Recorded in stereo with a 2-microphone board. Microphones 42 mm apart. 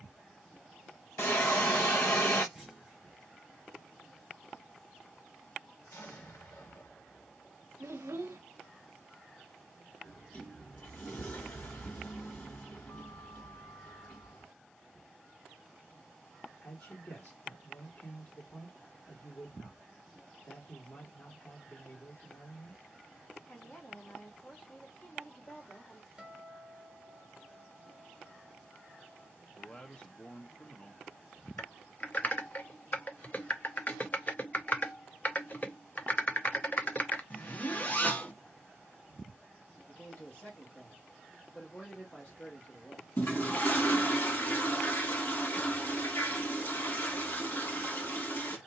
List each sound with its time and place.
1.2 s a hiss: 60° left (ahead or behind), 0.7 m
2.5 s a clunk: 5° right (ahead or behind), 1.5 m
5.9 s an explosion: 80° left, 1.4 m
7.8 s a child speaking: 80° right, 0.6 m
10.1 s a sliding door: 45° left (ahead or behind), 1.8 m
16.6 s a man speaking: 50° left (ahead or behind), 1.6 m
23.5 s a woman speaking: 40° left (ahead or behind), 1.9 m
26.2 s a guitar: 15° right (ahead or behind), 1.2 m
29.6 s a man speaking: 25° left (ahead or behind), 0.9 m
31.6 s typing on a keyboard: 40° left (ahead or behind), 0.5 m
37.3 s a zipper: 40° left (ahead or behind), 0.8 m
39.9 s a man speaking: 40° left (ahead or behind), 1.5 m
43.2 s a toilet flushing: 50° left (ahead or behind), 1.5 m